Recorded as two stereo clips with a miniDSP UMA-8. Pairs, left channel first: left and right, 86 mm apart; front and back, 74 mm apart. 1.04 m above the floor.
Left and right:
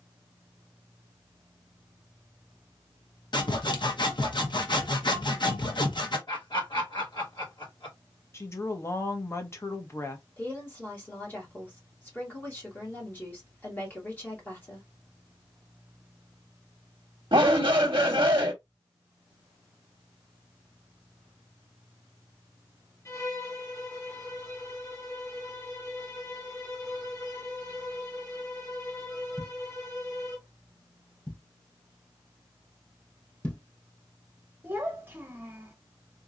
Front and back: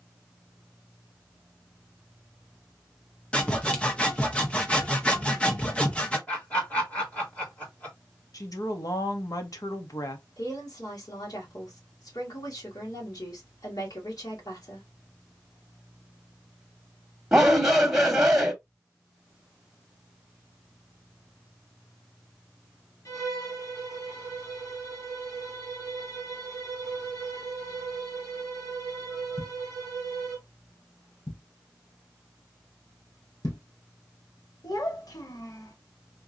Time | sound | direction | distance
3.3 | sawing | 75° left | 1.0 m
6.3 | laughter | 65° left | 1.9 m
8.3 | a woman speaking | 35° left | 1.0 m
10.4 | a woman speaking | 25° left | 2 m
17.3 | a shout | 100° right | 0.7 m
23.1 | a violin | 35° left | 1.9 m
29.4 | a thud | 15° left | 2.0 m
34.6 | a child speaking | 25° right | 0.9 m